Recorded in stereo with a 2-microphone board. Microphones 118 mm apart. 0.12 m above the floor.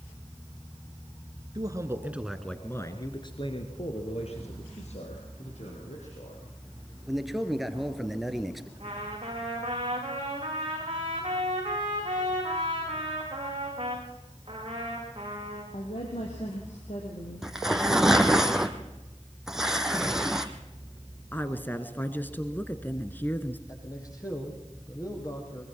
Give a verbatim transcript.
To a humble intellect like mine, you'd explain in full the relations of the Tsar to the German Rickshaw. When the children got home from the nutting expedition, I read my sentence steadily. I was satisfied just to look at them and hear them. At the next hill, the little doctor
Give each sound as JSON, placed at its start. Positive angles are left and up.
{"t": 1.6, "sound": "a man speaking", "side_deg": -35, "distance_m": 1.9}
{"t": 7.1, "sound": "a man speaking", "side_deg": 0, "distance_m": 1.7}
{"t": 8.8, "sound": "a trumpet", "side_deg": -45, "distance_m": 7.0}
{"t": 15.7, "sound": "a woman speaking", "side_deg": 70, "distance_m": 3.5}
{"t": 17.4, "sound": "tearing paper", "side_deg": -5, "distance_m": 1.5}
{"t": 21.3, "sound": "a woman speaking", "side_deg": 15, "distance_m": 1.3}
{"t": 23.7, "sound": "a man speaking", "side_deg": 30, "distance_m": 5.5}